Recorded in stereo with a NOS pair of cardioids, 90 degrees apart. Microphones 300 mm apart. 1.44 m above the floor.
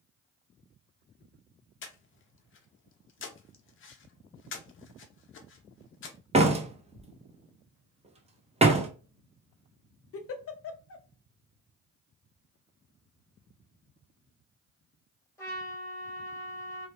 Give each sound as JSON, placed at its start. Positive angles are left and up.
{"t": 1.8, "sound": "breathing", "azimuth_deg": 45, "distance_m": 0.6}
{"t": 6.3, "sound": "a door slam", "azimuth_deg": -20, "distance_m": 0.7}
{"t": 10.1, "sound": "a giggle", "azimuth_deg": 50, "distance_m": 0.5}
{"t": 15.4, "sound": "a trumpet", "azimuth_deg": 10, "distance_m": 1.1}